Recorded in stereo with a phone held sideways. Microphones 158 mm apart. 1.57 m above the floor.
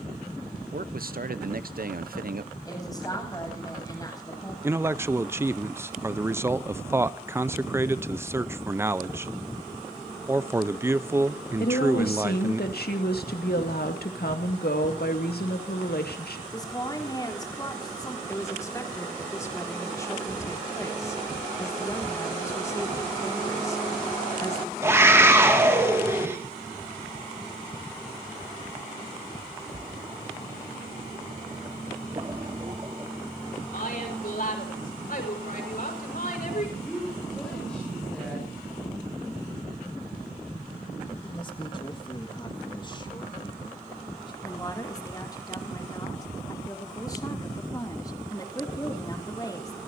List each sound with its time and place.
0.7 s a man speaking: 70° right (ahead or behind), 0.9 m
2.6 s a woman speaking: 25° left (ahead or behind), 8.5 m
4.6 s a man speaking: 15° right (ahead or behind), 0.7 m
11.6 s a woman speaking: 85° left, 2.5 m
16.5 s a woman speaking: 25° left (ahead or behind), 3.5 m
18.3 s a woman speaking: 20° left (ahead or behind), 2.5 m
24.8 s a scream: 15° right (ahead or behind), 2 m
29.7 s a splash: 30° right (ahead or behind), 1.2 m
33.7 s a woman speaking: 65° left (ahead or behind), 5 m
36.8 s a woman speaking: 5° left (ahead or behind), 5 m
41.2 s a man speaking: 30° left (ahead or behind), 1.8 m
44.4 s a woman speaking: 25° left (ahead or behind), 3 m